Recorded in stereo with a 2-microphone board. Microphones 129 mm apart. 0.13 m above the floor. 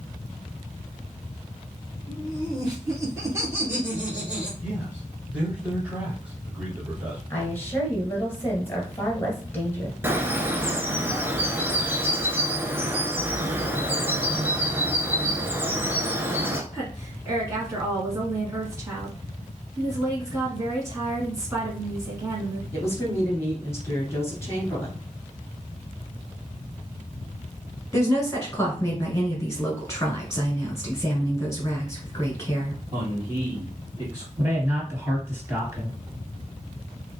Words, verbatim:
Yes, there's their tracks, agreed the professor. I assure you little sins are far less dangerous. Eric, after all, was only an Earth child, and his legs got very tired in spite of the music and the... It was for me to meet Mister Joseph Chamberlain. There's no such cloth made by any of these local tribes, I announced, examining those rags with great care. And he explained not to heart the stocking.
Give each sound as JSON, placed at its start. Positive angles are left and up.
{"t": 2.1, "sound": "laughter", "side_deg": -35, "distance_m": 2.0}
{"t": 4.6, "sound": "a man speaking", "side_deg": -10, "distance_m": 1.5}
{"t": 7.3, "sound": "a woman speaking", "side_deg": 15, "distance_m": 1.7}
{"t": 10.0, "sound": "a bird", "side_deg": -15, "distance_m": 0.6}
{"t": 16.7, "sound": "a woman speaking", "side_deg": -20, "distance_m": 1.4}
{"t": 22.7, "sound": "a woman speaking", "side_deg": 20, "distance_m": 1.5}
{"t": 27.9, "sound": "a woman speaking", "side_deg": 20, "distance_m": 1.1}
{"t": 32.9, "sound": "a man speaking", "side_deg": -35, "distance_m": 1.9}
{"t": 34.4, "sound": "a man speaking", "side_deg": -20, "distance_m": 2.0}